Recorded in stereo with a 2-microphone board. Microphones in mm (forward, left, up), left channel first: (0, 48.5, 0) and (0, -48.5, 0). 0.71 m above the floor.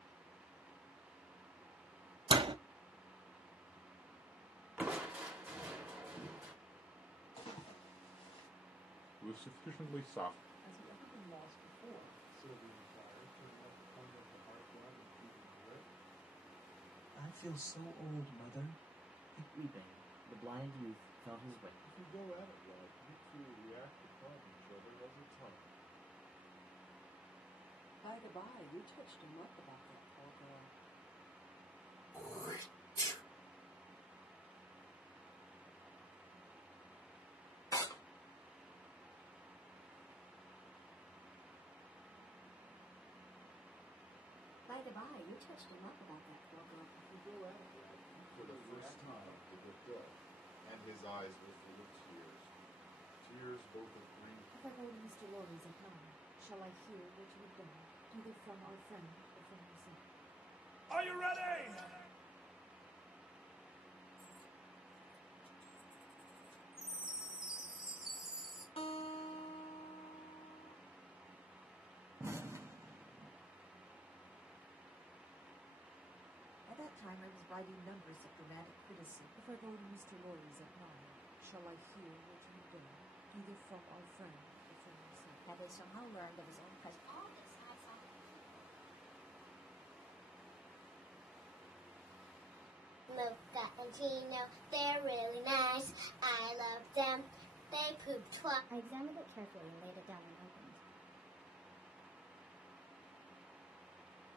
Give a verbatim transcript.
It was sufficiently soft. Has it ever been lost before? Sylvian fire came up the corner of the hearthrug and threw the wood. I feel so old, Mother. Weeping, the blind youth felt his way. If we go at it right, you two react upon each other as a tongue. By the by, you touched him up about that poor girl. By the by, you touched him up about that poor girl. If we go at it right, for the first time, he looked up, and his eyes were full of tears. Tears both of grief. If I go to Mister Lorry's at home, shall I hear what you have done, either from our friend or from yourself? Are you ready? At that time, I was writing numbers of dramatic criticism. If I go to Mister Lorry's at nine, shall I hear what you have done, either from our friend or from yourself? Having somehow learned of his own presence. All this outside. Luca and Tino, they're really nice. I love them. They poop twice. I examined it carefully and laid it down and opened.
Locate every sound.
2.3 s a door slam: 60° right (ahead or behind), 0.5 m
4.8 s crushing: 15° right (ahead or behind), 0.7 m
7.4 s a splash: 70° left (ahead or behind), 1.2 m
9.2 s a man speaking: 10° left (ahead or behind), 0.6 m
10.6 s a man speaking: 35° left (ahead or behind), 1.6 m
17.1 s a woman speaking: 30° left (ahead or behind), 1.3 m
19.5 s a man speaking: 15° right (ahead or behind), 0.6 m
21.8 s a man speaking: 25° left (ahead or behind), 0.9 m
28.0 s a woman speaking: 50° left (ahead or behind), 0.8 m
32.1 s throat clearing: 40° left (ahead or behind), 2 m
37.7 s tearing paper: 35° left (ahead or behind), 0.9 m
44.7 s a woman speaking: 45° left (ahead or behind), 1.5 m
47.0 s a man speaking: 5° left (ahead or behind), 1.1 m
48.4 s a man speaking: 65° left (ahead or behind), 1.7 m
54.5 s a woman speaking: 15° right (ahead or behind), 0.8 m
60.9 s a shout: centre (ahead or behind), 0.7 m
64.2 s a dropped coin: 20° left (ahead or behind), 2 m
66.7 s a chime: 5° right (ahead or behind), 0.6 m
68.8 s a guitar: 75° left (ahead or behind), 0.8 m
72.2 s an explosion: 25° right (ahead or behind), 0.6 m
76.7 s a woman speaking: 20° left (ahead or behind), 1.4 m
79.4 s a woman speaking: 25° right (ahead or behind), 0.6 m
85.5 s a woman speaking: 35° left (ahead or behind), 0.5 m
87.1 s a woman speaking: 50° left (ahead or behind), 2.5 m
93.1 s singing: 45° right (ahead or behind), 0.8 m
98.7 s a woman speaking: 20° right (ahead or behind), 0.5 m